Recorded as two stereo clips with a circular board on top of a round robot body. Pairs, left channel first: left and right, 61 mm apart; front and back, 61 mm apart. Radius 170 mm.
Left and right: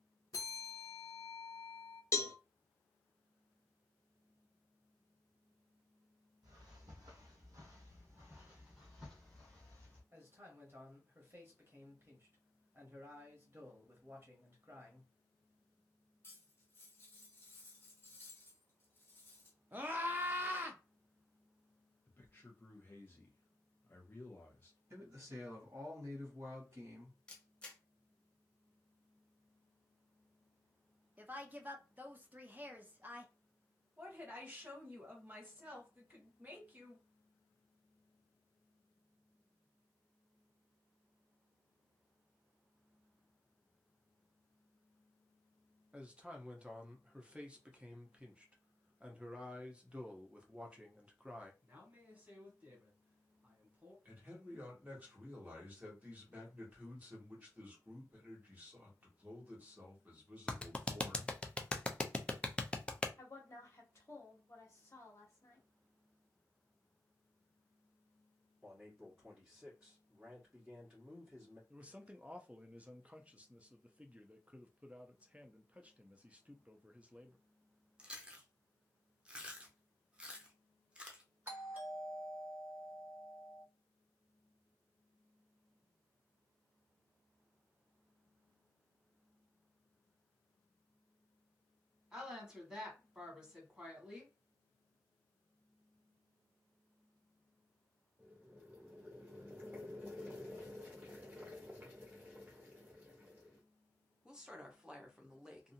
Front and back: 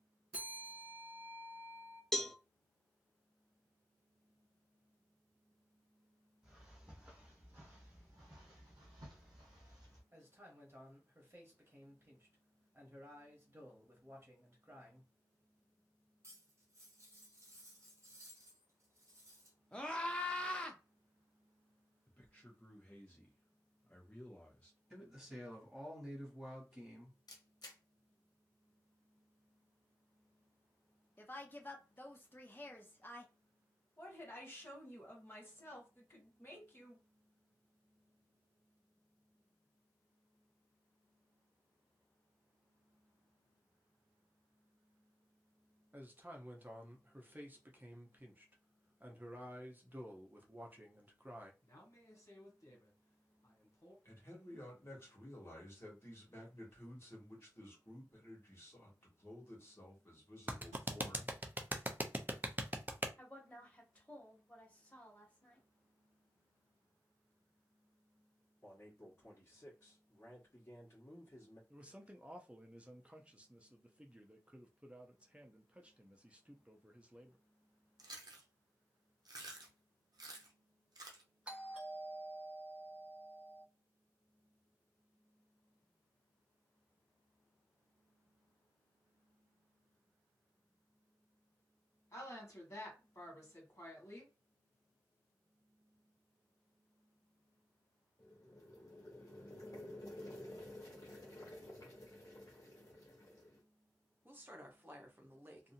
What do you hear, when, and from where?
0.3 s a bell: 110° left, 0.5 m
2.1 s a cowbell: 85° left, 0.8 m
6.4 s footsteps: 95° right, 1.3 m; by 10.0 s 150° left, 1.1 m
10.1 s a man speaking: 130° right, 1.2 m
16.2 s cutlery clinking: 140° left, 1.1 m
19.7 s a scream: 65° right, 0.9 m
22.1 s a man speaking: 55° left, 0.8 m
24.9 s a man speaking: 100° right, 1.9 m
27.3 s a camera shutter: 15° left, 0.8 m
31.2 s a woman speaking: 45° right, 0.9 m
34.0 s a woman speaking: 40° right, 1.9 m
45.9 s a man speaking: 150° right, 1.0 m
51.6 s a man speaking: 30° right, 1.9 m
54.0 s a man speaking: 35° right, 1.7 m
60.5 s a clap: 145° left, 0.7 m
63.2 s a woman speaking: 65° left, 1.6 m
68.6 s a man speaking: 25° right, 1.5 m
71.7 s a man speaking: 130° right, 0.8 m
78.0 s chewing: 165° right, 0.7 m
81.5 s a doorbell: 125° right, 1.4 m
92.1 s a woman speaking: 15° right, 1.9 m
98.2 s boiling: 30° right, 1.4 m
104.2 s a woman speaking: 160° right, 1.1 m